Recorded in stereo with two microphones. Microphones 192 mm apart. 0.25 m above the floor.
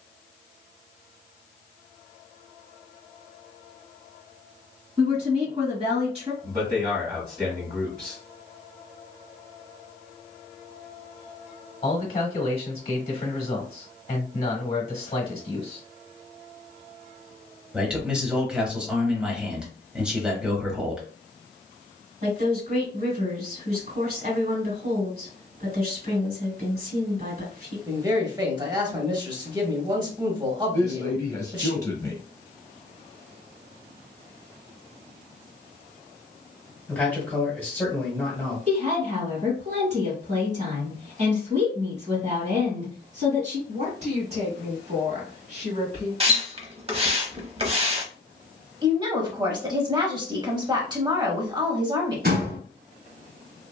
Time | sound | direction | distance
5.0 | a woman speaking | 35° right (ahead or behind) | 1.6 m
6.4 | a man speaking | 25° right (ahead or behind) | 1.9 m
11.8 | a man speaking | 35° left (ahead or behind) | 1.1 m
17.7 | a man speaking | 5° right (ahead or behind) | 1.0 m
22.2 | a woman speaking | 50° right (ahead or behind) | 2 m
27.9 | a man speaking | 25° right (ahead or behind) | 1.0 m
30.7 | a man speaking | 20° left (ahead or behind) | 1.1 m
36.9 | a man speaking | 10° left (ahead or behind) | 1.6 m
38.7 | a woman speaking | 40° right (ahead or behind) | 1.7 m
43.7 | a woman speaking | 35° right (ahead or behind) | 1.8 m
46.2 | a splash | 30° right (ahead or behind) | 0.7 m
48.8 | a woman speaking | 25° right (ahead or behind) | 1.0 m
52.2 | a door slam | 60° right (ahead or behind) | 1.5 m